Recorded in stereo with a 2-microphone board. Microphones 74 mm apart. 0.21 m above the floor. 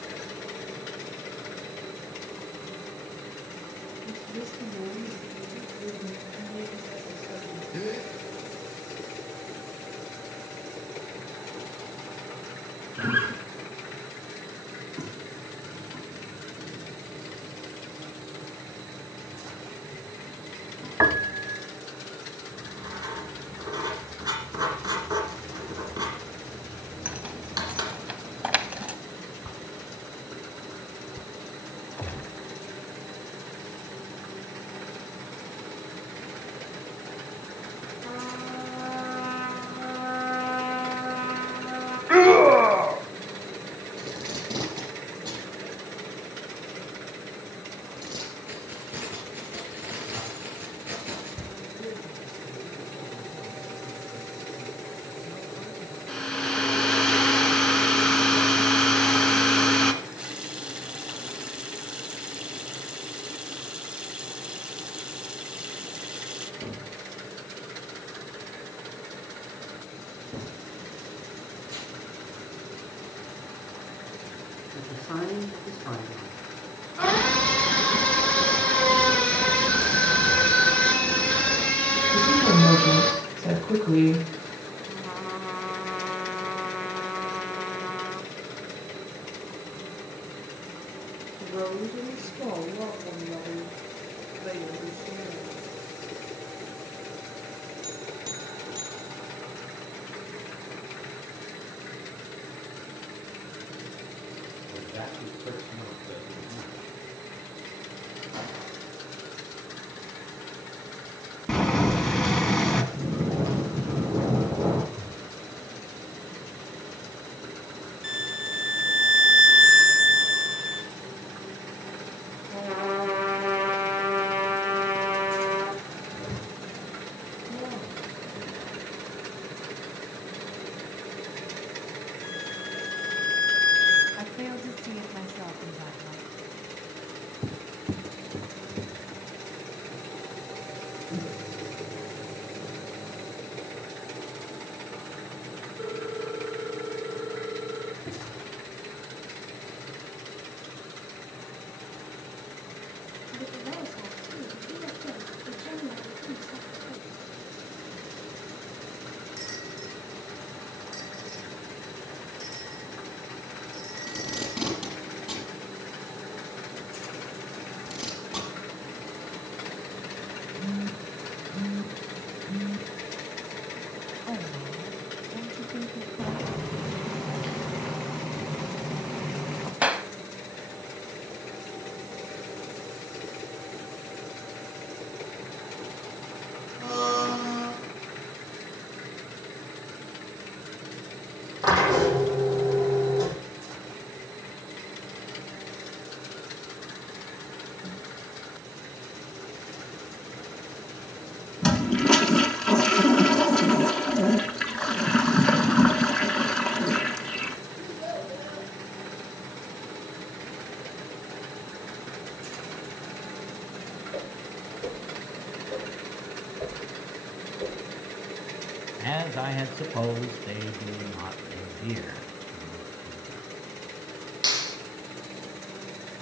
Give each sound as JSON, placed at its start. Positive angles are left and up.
{"t": 4.0, "sound": "a woman speaking", "side_deg": -65, "distance_m": 5.0}
{"t": 6.2, "sound": "a woman speaking", "side_deg": -45, "distance_m": 8.0}
{"t": 7.7, "sound": "a gasp", "side_deg": 20, "distance_m": 1.5}
{"t": 13.0, "sound": "a guitar", "side_deg": -30, "distance_m": 2.0}
{"t": 15.0, "sound": "a running tap", "side_deg": -55, "distance_m": 9.0}
{"t": 21.0, "sound": "a piano", "side_deg": -45, "distance_m": 1.0}
{"t": 22.5, "sound": "writing", "side_deg": -65, "distance_m": 2.5}
{"t": 27.1, "sound": "keys jangling", "side_deg": -20, "distance_m": 0.7}
{"t": 29.4, "sound": "a whoosh", "side_deg": -10, "distance_m": 1.2}
{"t": 32.0, "sound": "a gunshot", "side_deg": 25, "distance_m": 0.9}
{"t": 38.0, "sound": "a trumpet", "side_deg": -30, "distance_m": 7.0}
{"t": 42.1, "sound": "a scream", "side_deg": -20, "distance_m": 1.3}
{"t": 44.0, "sound": "tape being pulled", "side_deg": -70, "distance_m": 5.0}
{"t": 48.5, "sound": "keys jangling", "side_deg": -25, "distance_m": 3.0}
{"t": 51.6, "sound": "a man speaking", "side_deg": 50, "distance_m": 2.0}
{"t": 56.1, "sound": "a hair dryer", "side_deg": 10, "distance_m": 1.5}
{"t": 60.0, "sound": "a running tap", "side_deg": -15, "distance_m": 0.7}
{"t": 66.6, "sound": "a cupboard door", "side_deg": -40, "distance_m": 3.5}
{"t": 71.6, "sound": "tearing paper", "side_deg": -60, "distance_m": 8.0}
{"t": 74.7, "sound": "a man speaking", "side_deg": 15, "distance_m": 2.0}
{"t": 77.0, "sound": "a scream", "side_deg": 15, "distance_m": 2.5}
{"t": 82.1, "sound": "a woman speaking", "side_deg": -10, "distance_m": 5.0}
{"t": 84.9, "sound": "a trumpet", "side_deg": 5, "distance_m": 1.3}
{"t": 91.4, "sound": "a woman speaking", "side_deg": -35, "distance_m": 3.5}
{"t": 97.8, "sound": "a buzzer", "side_deg": -70, "distance_m": 1.2}
{"t": 104.7, "sound": "a man speaking", "side_deg": -60, "distance_m": 5.5}
{"t": 108.3, "sound": "a gunshot", "side_deg": -80, "distance_m": 4.0}
{"t": 111.5, "sound": "boiling", "side_deg": 5, "distance_m": 1.8}
{"t": 112.9, "sound": "snoring", "side_deg": -55, "distance_m": 6.5}
{"t": 114.9, "sound": "a gunshot", "side_deg": -50, "distance_m": 1.6}
{"t": 118.0, "sound": "a violin", "side_deg": -10, "distance_m": 0.7}
{"t": 122.5, "sound": "a trumpet", "side_deg": -30, "distance_m": 3.0}
{"t": 126.1, "sound": "a zipper", "side_deg": 50, "distance_m": 2.5}
{"t": 127.5, "sound": "a man speaking", "side_deg": -30, "distance_m": 4.0}
{"t": 132.2, "sound": "a violin", "side_deg": 15, "distance_m": 2.5}
{"t": 134.2, "sound": "a woman speaking", "side_deg": -35, "distance_m": 1.5}
{"t": 137.4, "sound": "footsteps", "side_deg": -55, "distance_m": 0.7}
{"t": 141.1, "sound": "a microwave", "side_deg": -80, "distance_m": 6.5}
{"t": 145.8, "sound": "a ringtone", "side_deg": -35, "distance_m": 0.8}
{"t": 148.1, "sound": "a squeak", "side_deg": 30, "distance_m": 3.0}
{"t": 153.3, "sound": "a woman speaking", "side_deg": -10, "distance_m": 2.5}
{"t": 159.4, "sound": "a bell", "side_deg": -40, "distance_m": 7.0}
{"t": 164.1, "sound": "tape being pulled", "side_deg": -10, "distance_m": 7.0}
{"t": 170.6, "sound": "a phone buzzing", "side_deg": -70, "distance_m": 3.5}
{"t": 174.3, "sound": "a woman speaking", "side_deg": 0, "distance_m": 1.0}
{"t": 176.2, "sound": "boiling", "side_deg": -10, "distance_m": 2.5}
{"t": 179.8, "sound": "a clap", "side_deg": -20, "distance_m": 0.9}
{"t": 186.8, "sound": "a blender", "side_deg": -40, "distance_m": 4.5}
{"t": 191.6, "sound": "a drill", "side_deg": -60, "distance_m": 9.0}
{"t": 197.8, "sound": "a snare drum", "side_deg": -25, "distance_m": 7.0}
{"t": 201.6, "sound": "a toilet flushing", "side_deg": 10, "distance_m": 1.3}
{"t": 207.8, "sound": "a child speaking", "side_deg": -75, "distance_m": 4.0}
{"t": 214.1, "sound": "a whoosh", "side_deg": -80, "distance_m": 4.5}
{"t": 219.0, "sound": "a man speaking", "side_deg": -25, "distance_m": 1.2}
{"t": 224.4, "sound": "a clap", "side_deg": -75, "distance_m": 3.0}